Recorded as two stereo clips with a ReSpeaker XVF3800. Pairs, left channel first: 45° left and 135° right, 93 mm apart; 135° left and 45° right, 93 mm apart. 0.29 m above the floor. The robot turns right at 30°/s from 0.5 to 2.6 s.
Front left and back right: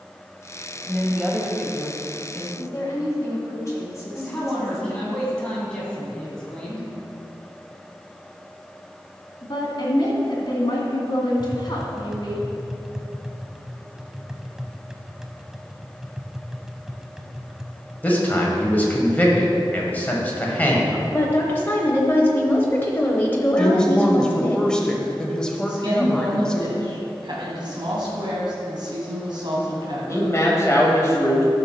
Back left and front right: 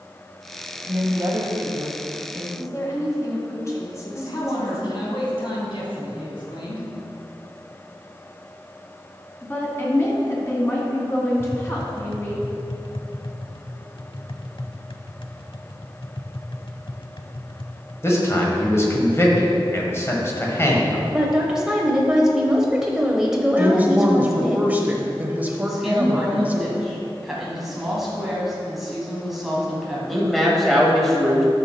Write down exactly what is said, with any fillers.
And then the other thing you're thinking... Is there anything which succeeds? And how on earth can I waste time guessing? You exclaimed. But admit that they might be willing to help, may we? This time he was convicted and was sentenced to hanging. But Doctor Simon advised me most particularly to go Dale's out at least once a day. Dale's lung was bursting and his heart hammering as it... Skin from a fish, cut into small squares and seasoned with salt and pepper. He mapped out his route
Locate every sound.
0.8 s a woman speaking: 70° right, 1.3 m; by 2.5 s 20° right, 1.3 m
2.6 s a woman speaking: 90° left, 2 m
4.2 s a man speaking: 120° left, 3 m
9.4 s a woman speaking: 75° left, 2 m
11.4 s tapping: 140° left, 0.7 m
18.0 s a man speaking: 100° left, 1.6 m
21.1 s a woman speaking: 30° left, 0.9 m
23.6 s a woman speaking: 20° right, 1.0 m
25.7 s a woman speaking: 135° right, 2 m
30.1 s a man speaking: 50° left, 1.8 m